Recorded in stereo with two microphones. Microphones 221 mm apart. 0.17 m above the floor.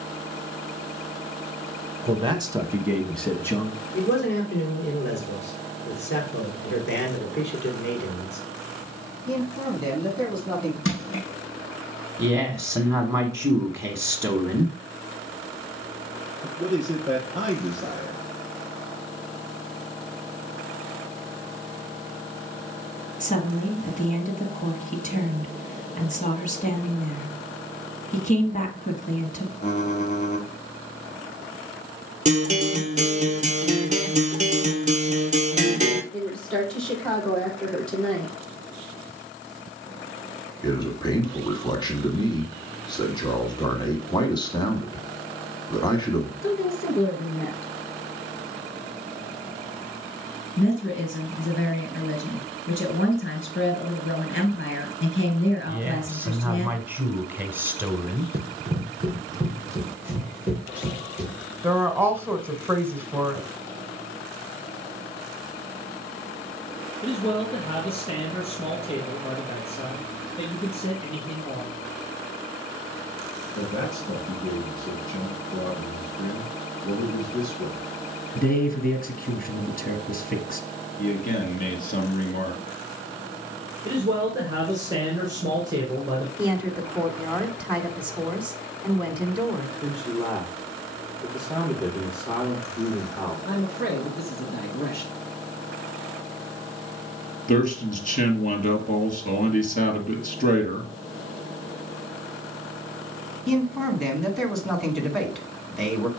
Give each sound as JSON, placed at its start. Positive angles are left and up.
{"t": 2.0, "sound": "a man speaking", "side_deg": -30, "distance_m": 1.1}
{"t": 3.9, "sound": "a man speaking", "side_deg": 50, "distance_m": 3.5}
{"t": 9.3, "sound": "a man speaking", "side_deg": -20, "distance_m": 6.0}
{"t": 10.8, "sound": "crushing", "side_deg": 70, "distance_m": 3.0}
{"t": 12.2, "sound": "a woman speaking", "side_deg": -10, "distance_m": 1.2}
{"t": 16.4, "sound": "a man speaking", "side_deg": -30, "distance_m": 5.5}
{"t": 23.2, "sound": "a woman speaking", "side_deg": 35, "distance_m": 1.8}
{"t": 29.6, "sound": "typing on a keyboard", "side_deg": 35, "distance_m": 1.8}
{"t": 32.2, "sound": "a guitar", "side_deg": -35, "distance_m": 1.0}
{"t": 36.1, "sound": "a woman speaking", "side_deg": 5, "distance_m": 5.0}
{"t": 40.6, "sound": "a man speaking", "side_deg": 20, "distance_m": 1.3}
{"t": 46.4, "sound": "a woman speaking", "side_deg": 65, "distance_m": 3.0}
{"t": 50.6, "sound": "a woman speaking", "side_deg": 60, "distance_m": 3.0}
{"t": 55.7, "sound": "a woman speaking", "side_deg": -10, "distance_m": 1.2}
{"t": 58.3, "sound": "running footsteps", "side_deg": -50, "distance_m": 0.9}
{"t": 61.6, "sound": "a woman speaking", "side_deg": -10, "distance_m": 1.2}
{"t": 67.0, "sound": "a man speaking", "side_deg": 25, "distance_m": 2.5}
{"t": 73.5, "sound": "a man speaking", "side_deg": 20, "distance_m": 3.5}
{"t": 78.3, "sound": "a man speaking", "side_deg": 40, "distance_m": 1.6}
{"t": 81.0, "sound": "a man speaking", "side_deg": 40, "distance_m": 2.5}
{"t": 83.8, "sound": "a man speaking", "side_deg": -15, "distance_m": 2.0}
{"t": 86.4, "sound": "a woman speaking", "side_deg": -5, "distance_m": 1.2}
{"t": 89.8, "sound": "a man speaking", "side_deg": 5, "distance_m": 6.0}
{"t": 93.5, "sound": "a man speaking", "side_deg": 45, "distance_m": 2.0}
{"t": 97.5, "sound": "a man speaking", "side_deg": 40, "distance_m": 1.7}
{"t": 103.5, "sound": "a man speaking", "side_deg": 0, "distance_m": 2.0}